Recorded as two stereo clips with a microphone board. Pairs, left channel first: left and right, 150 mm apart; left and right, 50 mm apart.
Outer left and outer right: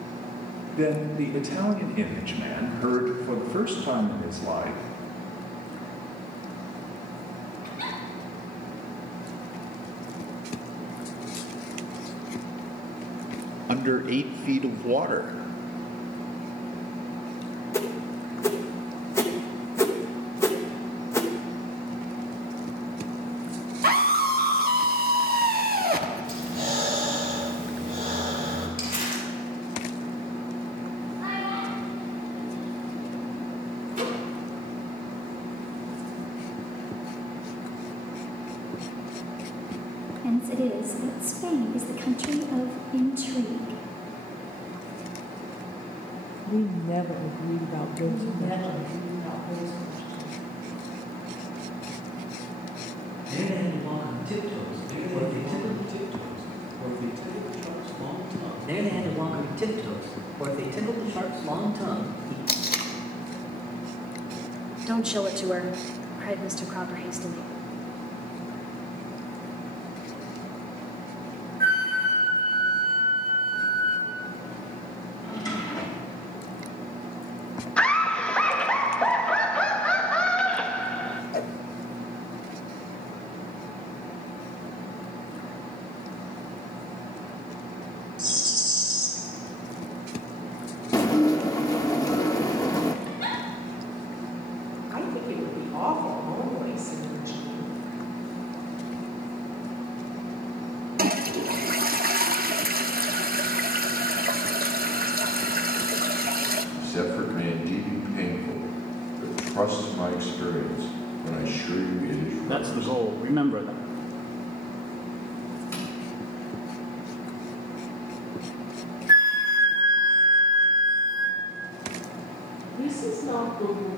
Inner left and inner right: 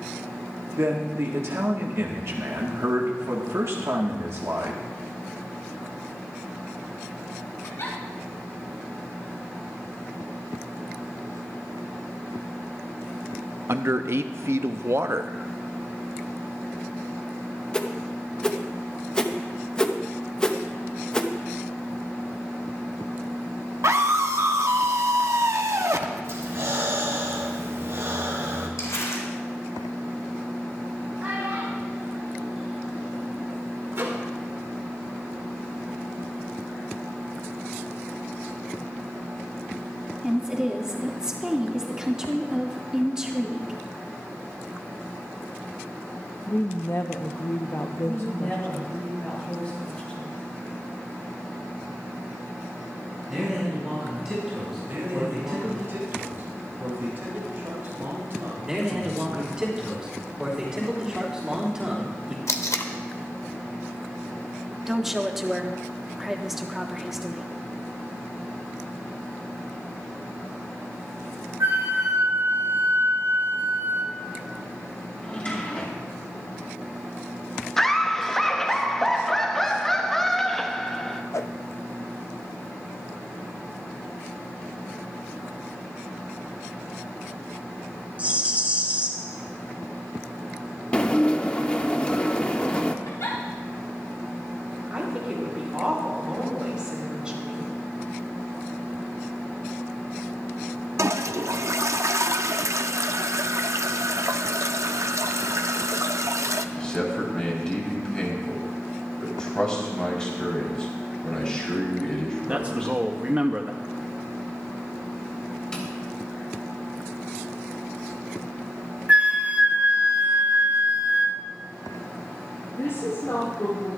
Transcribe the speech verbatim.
Then the Italian image man heard for the first time in his life under eight feet of water. It is that Spain is the country of intrigue. We never agreed about those questions. Never agreed about those questions. They're going to walk on tiptoes. What if they typically tiptoe? Or if they tickle the shark's long tongue? They're going to have to walk on tiptoes. Or if they tickle the shark's long tongue. He... Don't show it to her, cried Mister Cropper hastily. This effort may indeed be painful, but trust in my experience when I assure you it is right. That's the goal. Remember that. This is not the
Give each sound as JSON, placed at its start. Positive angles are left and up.
{"t": 0.7, "sound": "a man speaking", "side_deg": -60, "distance_m": 1.5}
{"t": 7.6, "sound": "a giggle", "side_deg": 60, "distance_m": 3.5}
{"t": 13.7, "sound": "a man speaking", "side_deg": -55, "distance_m": 0.7}
{"t": 17.7, "sound": "a whoosh", "side_deg": 15, "distance_m": 1.0}
{"t": 23.8, "sound": "a scream", "side_deg": -70, "distance_m": 1.1}
{"t": 26.2, "sound": "breathing", "side_deg": -60, "distance_m": 3.5}
{"t": 28.8, "sound": "crumpling", "side_deg": 70, "distance_m": 3.5}
{"t": 31.2, "sound": "a child speaking", "side_deg": -30, "distance_m": 5.5}
{"t": 33.9, "sound": "a microwave", "side_deg": -55, "distance_m": 2.0}
{"t": 40.2, "sound": "a woman speaking", "side_deg": -15, "distance_m": 2.0}
{"t": 46.5, "sound": "a woman speaking", "side_deg": 50, "distance_m": 0.7}
{"t": 48.0, "sound": "a woman speaking", "side_deg": 20, "distance_m": 6.5}
{"t": 53.3, "sound": "a man speaking", "side_deg": -10, "distance_m": 6.0}
{"t": 54.9, "sound": "a man speaking", "side_deg": -40, "distance_m": 7.0}
{"t": 58.6, "sound": "a man speaking", "side_deg": -10, "distance_m": 3.0}
{"t": 62.5, "sound": "tape being pulled", "side_deg": 75, "distance_m": 1.0}
{"t": 64.9, "sound": "a woman speaking", "side_deg": -5, "distance_m": 1.4}
{"t": 71.6, "sound": "a flute", "side_deg": -75, "distance_m": 2.5}
{"t": 75.2, "sound": "a drawer", "side_deg": 25, "distance_m": 4.5}
{"t": 77.8, "sound": "laughter", "side_deg": 5, "distance_m": 1.2}
{"t": 81.3, "sound": "a whoosh", "side_deg": 70, "distance_m": 0.6}
{"t": 88.2, "sound": "a rattle", "side_deg": -30, "distance_m": 2.5}
{"t": 90.9, "sound": "dishes clattering", "side_deg": 20, "distance_m": 0.9}
{"t": 93.0, "sound": "a giggle", "side_deg": 75, "distance_m": 3.5}
{"t": 94.9, "sound": "a woman speaking", "side_deg": -20, "distance_m": 4.0}
{"t": 101.0, "sound": "a toilet flushing", "side_deg": -70, "distance_m": 0.5}
{"t": 106.8, "sound": "a man speaking", "side_deg": 15, "distance_m": 4.5}
{"t": 112.5, "sound": "a man speaking", "side_deg": -25, "distance_m": 0.7}
{"t": 115.7, "sound": "tapping", "side_deg": 15, "distance_m": 3.5}
{"t": 119.1, "sound": "a flute", "side_deg": -25, "distance_m": 1.4}
{"t": 122.7, "sound": "a woman speaking", "side_deg": 55, "distance_m": 5.0}